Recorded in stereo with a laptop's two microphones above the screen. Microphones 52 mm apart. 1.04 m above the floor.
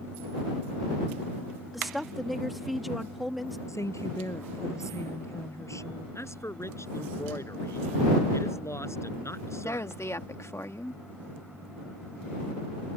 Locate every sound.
1.7 s a woman speaking: centre (ahead or behind)
3.7 s a woman speaking: 85° left
6.2 s a man speaking: 70° left (ahead or behind)
9.6 s a woman speaking: 75° left (ahead or behind)